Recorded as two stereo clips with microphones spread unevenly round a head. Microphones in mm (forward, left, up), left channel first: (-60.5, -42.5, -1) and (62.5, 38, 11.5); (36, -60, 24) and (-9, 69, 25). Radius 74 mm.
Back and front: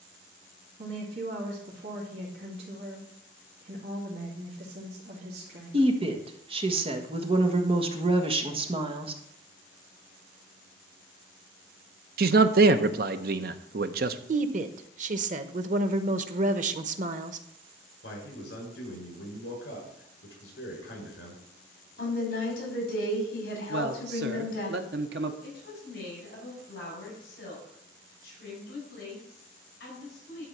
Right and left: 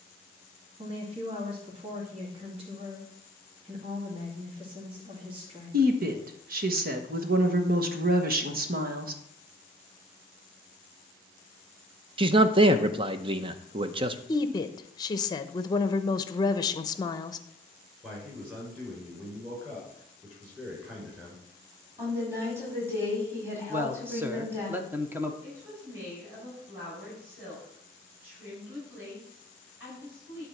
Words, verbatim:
Only a few hours before he had come to her in all the magnificence of his strength. "Keep it," she said, with one of her most ravishing smiles. "She's not there," replied Lena, who had just... "Keep it," she said, with one of her most ravishing smiles. Why, he was undoing you when you woke up, which was very kind of him. On the night of the day he had helped well, to bring sir, them down. Let them come up. It was made of a flowered silk, trimmed with lace, and was sweet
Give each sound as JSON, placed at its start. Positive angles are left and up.
{"t": 0.8, "sound": "a woman speaking", "azimuth_deg": 55, "distance_m": 2.5}
{"t": 5.7, "sound": "a woman speaking", "azimuth_deg": 90, "distance_m": 1.3}
{"t": 12.2, "sound": "a man speaking", "azimuth_deg": 55, "distance_m": 0.7}
{"t": 14.3, "sound": "a woman speaking", "azimuth_deg": -5, "distance_m": 0.9}
{"t": 18.0, "sound": "a man speaking", "azimuth_deg": -170, "distance_m": 6.0}
{"t": 22.0, "sound": "a woman speaking", "azimuth_deg": -175, "distance_m": 5.0}
{"t": 23.7, "sound": "a man speaking", "azimuth_deg": 35, "distance_m": 1.2}
{"t": 25.4, "sound": "a woman speaking", "azimuth_deg": -175, "distance_m": 5.0}